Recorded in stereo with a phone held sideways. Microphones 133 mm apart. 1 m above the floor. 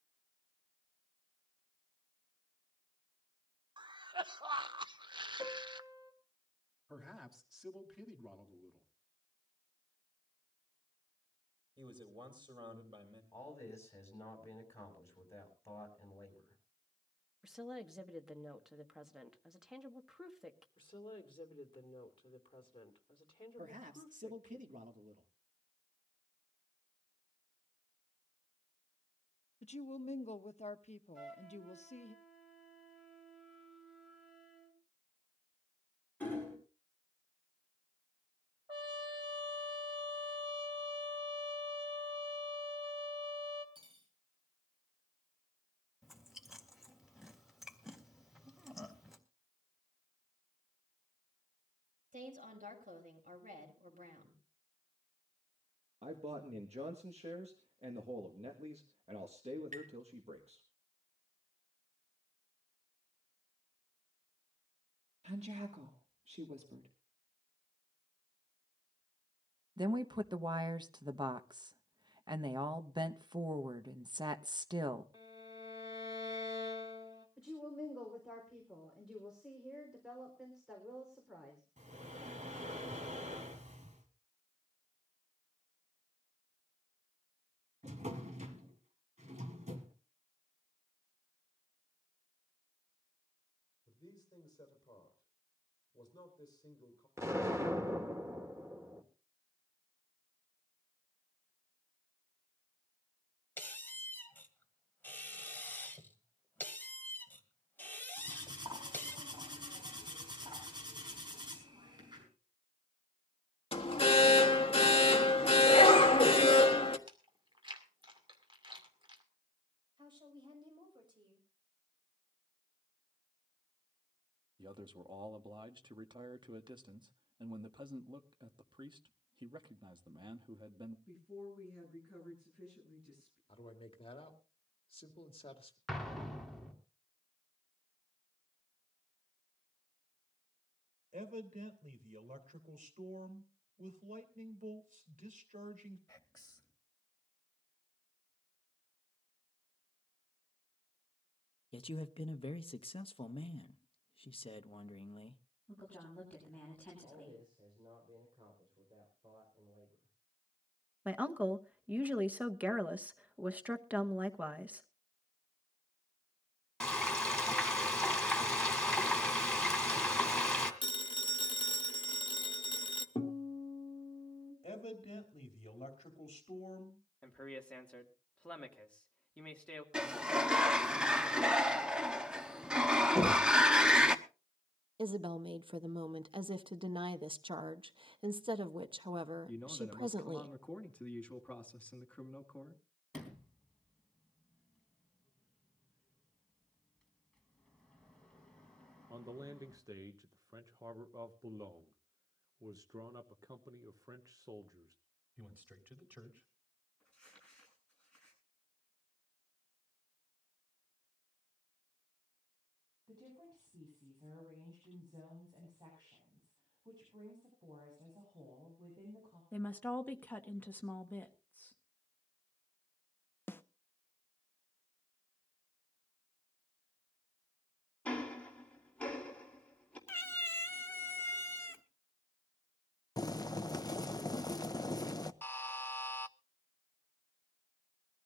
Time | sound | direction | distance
3.8 | a cough | 35° right (ahead or behind) | 0.8 m
5.4 | a piano | 35° right (ahead or behind) | 1.9 m
6.9 | a man speaking | 5° right (ahead or behind) | 2.5 m
11.8 | a man speaking | 40° right (ahead or behind) | 3 m
13.3 | a man speaking | 20° left (ahead or behind) | 7 m
17.4 | a woman speaking | 5° right (ahead or behind) | 1.6 m
20.8 | a woman speaking | 40° left (ahead or behind) | 2.5 m
23.6 | a man speaking | 80° right | 2 m
29.6 | a woman speaking | 60° left (ahead or behind) | 0.9 m
31.1 | a flute | centre (ahead or behind) | 3.5 m
36.2 | hammering | 15° left (ahead or behind) | 6 m
38.7 | a trumpet | 40° right (ahead or behind) | 3 m
43.8 | cutlery clinking | 40° right (ahead or behind) | 5 m
46.0 | chewing | centre (ahead or behind) | 1.9 m
52.1 | a woman speaking | 85° right | 5.5 m
56.0 | a man speaking | 55° right (ahead or behind) | 1.5 m
59.7 | tapping | 75° right (ahead or behind) | 3 m
65.2 | a woman speaking | 55° right (ahead or behind) | 1.9 m
69.8 | a woman speaking | 35° right (ahead or behind) | 1.1 m
75.1 | a violin | 30° right (ahead or behind) | 1.7 m
77.4 | a woman speaking | 5° right (ahead or behind) | 4 m
81.8 | breathing | 65° right (ahead or behind) | 1.8 m
87.8 | a drawer | 65° right (ahead or behind) | 1.8 m
93.9 | a man speaking | 35° left (ahead or behind) | 4 m
97.2 | an explosion | 20° right (ahead or behind) | 1.7 m
103.6 | a squeak | 15° left (ahead or behind) | 1.6 m
108.2 | cutlery clinking | 35° right (ahead or behind) | 5.5 m
113.7 | an alarm | 45° left (ahead or behind) | 1.4 m
117.1 | chewing | 40° right (ahead or behind) | 2 m
120.0 | a woman speaking | 35° right (ahead or behind) | 6 m
124.6 | a man speaking | 35° right (ahead or behind) | 1.4 m
131.1 | a woman speaking | 5° right (ahead or behind) | 9.5 m
133.5 | a man speaking | 45° left (ahead or behind) | 2 m
135.9 | an explosion | 5° left (ahead or behind) | 2.5 m
141.1 | a man speaking | 85° right | 3 m
146.1 | whispering | 20° left (ahead or behind) | 1.5 m
151.7 | a man speaking | 45° left (ahead or behind) | 0.9 m
155.7 | a woman speaking | 10° left (ahead or behind) | 8 m
157.0 | a man speaking | 40° right (ahead or behind) | 4 m
161.1 | a woman speaking | 10° right (ahead or behind) | 1.1 m
166.8 | frying | 5° left (ahead or behind) | 2 m
170.8 | a phone ringing | 35° left (ahead or behind) | 1.1 m
173.2 | a guitar | 40° left (ahead or behind) | 2.5 m
174.6 | a man speaking | 45° left (ahead or behind) | 3 m
177.2 | a man speaking | 10° left (ahead or behind) | 2.5 m
179.9 | a sliding door | 5° right (ahead or behind) | 1.1 m
183.2 | knocking | 5° right (ahead or behind) | 6.5 m
185.0 | a woman speaking | 40° right (ahead or behind) | 0.9 m
189.5 | a man speaking | 10° left (ahead or behind) | 2 m
193.1 | a sliding door | 5° left (ahead or behind) | 3.5 m
199.1 | a man speaking | 25° right (ahead or behind) | 0.9 m
205.4 | a man speaking | 15° right (ahead or behind) | 3 m
207.0 | crumpling | 10° left (ahead or behind) | 8.5 m
213.1 | a woman speaking | 30° right (ahead or behind) | 8.5 m
219.5 | a woman speaking | 15° left (ahead or behind) | 1.4 m
223.5 | a snare drum | 15° left (ahead or behind) | 0.6 m
228.1 | ticking | 10° left (ahead or behind) | 2.5 m
230.1 | a cat meowing | 15° left (ahead or behind) | 1.0 m
233.2 | boiling | 30° left (ahead or behind) | 0.6 m
235.4 | a buzzer | 15° left (ahead or behind) | 0.6 m